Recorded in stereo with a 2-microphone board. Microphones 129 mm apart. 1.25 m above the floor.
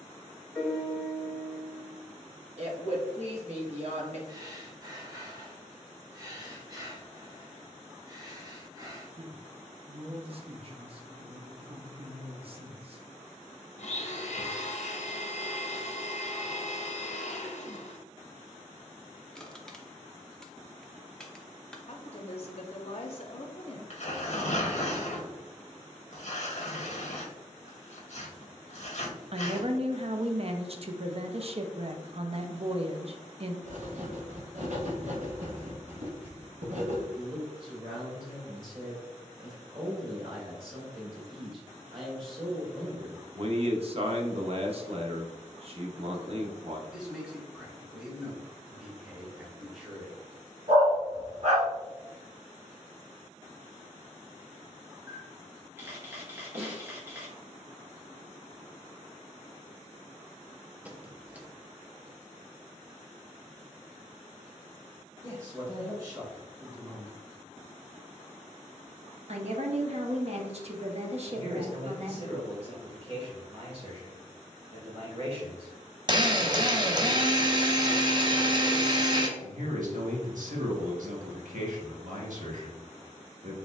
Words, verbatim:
It would please me beyond me. Roll distinctions according to fourteen roll six. After Elizabeth Eliza opening. I never knew how we managed to prevent a shipwreck on that voyage. In He looked around him and said, "If only I had something to eat. I am so hungry." When he had signed the last letter, she bluntly inquired, "This makes it practically a note to be paid at maturity." Yes, what I have shot, he demanded. I never knew how we managed to prevent a shipwreck. Here is only on considerable that... exemplification of my assertion that the vibrations. Here is no inconsiderable exemplification of my assertion that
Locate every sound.
0.6 s a piano: 5° left (ahead or behind), 1.5 m
2.6 s a woman speaking: 55° right (ahead or behind), 1.3 m
4.3 s breathing: 30° right (ahead or behind), 1.1 m
9.2 s a man speaking: 45° right (ahead or behind), 0.8 m
13.8 s a blender: 60° left (ahead or behind), 0.7 m
19.4 s crushing: 5° left (ahead or behind), 0.6 m
21.9 s a woman speaking: 50° left (ahead or behind), 0.7 m
23.9 s tearing paper: 60° left (ahead or behind), 0.9 m
29.3 s a woman speaking: 50° right (ahead or behind), 0.5 m
33.6 s writing: 65° right (ahead or behind), 0.9 m
37.1 s a man speaking: 45° right (ahead or behind), 1.9 m
43.4 s a man speaking: 50° right (ahead or behind), 0.8 m
46.9 s a man speaking: 5° right (ahead or behind), 1.9 m
50.7 s a dog barking: 65° right (ahead or behind), 1.6 m
55.1 s a camera shutter: 20° right (ahead or behind), 1.3 m
56.5 s a snare drum: 55° right (ahead or behind), 1.5 m
60.9 s a squeak: 10° right (ahead or behind), 0.5 m
65.2 s a man speaking: 30° right (ahead or behind), 1.8 m
69.3 s a woman speaking: 55° right (ahead or behind), 0.8 m
71.2 s a man speaking: 50° right (ahead or behind), 1.8 m
76.1 s a drill: 35° right (ahead or behind), 0.6 m
79.4 s a man speaking: 75° right (ahead or behind), 1.3 m